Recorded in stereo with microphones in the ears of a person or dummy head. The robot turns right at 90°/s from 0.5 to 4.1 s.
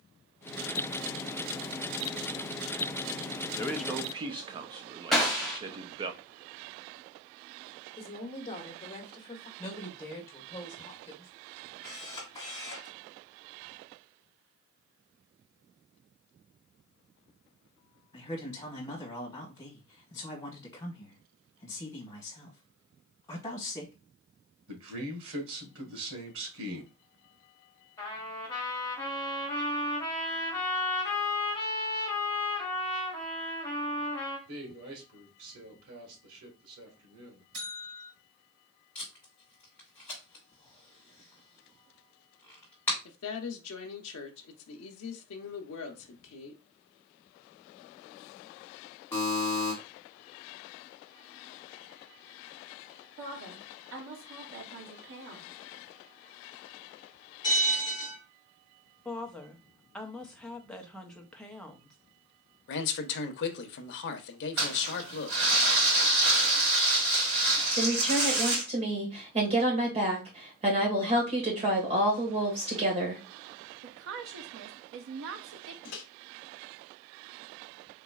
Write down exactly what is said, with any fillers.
There is no peace council like Lady Bell. His only daughter bereft of her father. Nobody dared to oppose Hopkins. I heard him tell my mother all about thee, and so I wanted to come here and see thee myself. Art thou sick? The dream fits into the same scheme. Big iceberg sailed past the ship this afternoon. If that is joining church, it's the easiest thing in the world, said Kate. Father, I must have that hundred pounds. Father, I must have that hundred pounds. Ransford turned quickly from the hearth and gave him a sharp look. Then return at once to me and get on my back, and I will help you to drive all the wolves together. The consciousness is not sufficient.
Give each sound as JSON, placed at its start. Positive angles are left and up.
{"t": 3.6, "sound": "a man speaking", "azimuth_deg": 160, "distance_m": 0.5}
{"t": 5.1, "sound": "a gunshot", "side_deg": 0, "distance_m": 1.0}
{"t": 8.0, "sound": "a woman speaking", "side_deg": 25, "distance_m": 1.0}
{"t": 9.6, "sound": "a woman speaking", "side_deg": 15, "distance_m": 1.3}
{"t": 11.8, "sound": "a camera shutter", "side_deg": 20, "distance_m": 1.6}
{"t": 18.1, "sound": "a man speaking", "side_deg": 15, "distance_m": 1.6}
{"t": 24.7, "sound": "a man speaking", "side_deg": -70, "distance_m": 1.9}
{"t": 28.0, "sound": "a trumpet", "side_deg": 15, "distance_m": 1.5}
{"t": 34.5, "sound": "a man speaking", "side_deg": -85, "distance_m": 1.8}
{"t": 37.5, "sound": "a buzzer", "side_deg": -75, "distance_m": 3.0}
{"t": 39.0, "sound": "tape being pulled", "side_deg": 5, "distance_m": 2.0}
{"t": 43.0, "sound": "a woman speaking", "side_deg": 75, "distance_m": 0.6}
{"t": 49.1, "sound": "a buzzer", "side_deg": 10, "distance_m": 2.0}
{"t": 53.2, "sound": "a woman speaking", "side_deg": -70, "distance_m": 2.5}
{"t": 57.4, "sound": "a bell", "side_deg": 25, "distance_m": 1.4}
{"t": 59.0, "sound": "a woman speaking", "side_deg": 5, "distance_m": 0.6}
{"t": 62.7, "sound": "a man speaking", "side_deg": 60, "distance_m": 0.7}
{"t": 64.6, "sound": "crumpling", "side_deg": -65, "distance_m": 3.0}
{"t": 67.8, "sound": "a woman speaking", "side_deg": -35, "distance_m": 1.5}
{"t": 73.8, "sound": "a woman speaking", "side_deg": -70, "distance_m": 0.7}
{"t": 75.8, "sound": "a microwave", "side_deg": 65, "distance_m": 0.7}